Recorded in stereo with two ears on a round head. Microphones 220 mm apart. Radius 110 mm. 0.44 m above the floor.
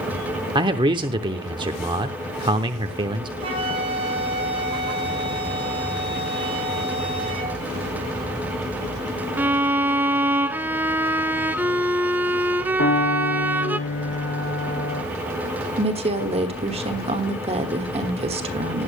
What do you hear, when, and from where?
0.6 s a man speaking: 20° right (ahead or behind), 0.8 m
3.4 s a flute: 20° right (ahead or behind), 6.5 m
9.4 s a violin: 5° right (ahead or behind), 0.6 m
12.8 s a piano: 75° left (ahead or behind), 4.5 m
15.8 s a woman speaking: 25° right (ahead or behind), 1.3 m